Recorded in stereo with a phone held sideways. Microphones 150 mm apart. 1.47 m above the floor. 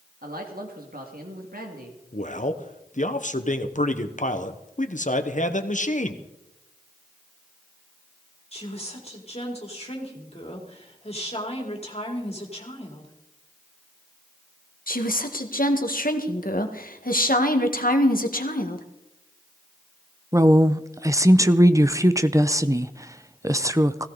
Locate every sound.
0.2 s a man speaking: 80° right, 2 m
2.1 s a man speaking: 60° left (ahead or behind), 1.1 m
8.5 s a woman speaking: 45° left (ahead or behind), 3 m
14.9 s a woman speaking: 75° left (ahead or behind), 1.6 m
20.3 s a woman speaking: 20° right (ahead or behind), 0.7 m